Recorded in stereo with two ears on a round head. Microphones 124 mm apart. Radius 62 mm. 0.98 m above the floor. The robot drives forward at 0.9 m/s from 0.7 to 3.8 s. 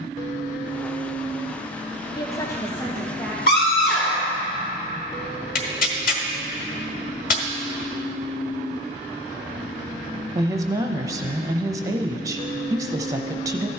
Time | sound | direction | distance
2.2 | a woman speaking | 30° left (ahead or behind) | 0.5 m
3.5 | a scream | 75° left (ahead or behind) | 3 m
5.5 | tearing paper | 65° left (ahead or behind) | 1.3 m
10.3 | a woman speaking | 25° right (ahead or behind) | 0.8 m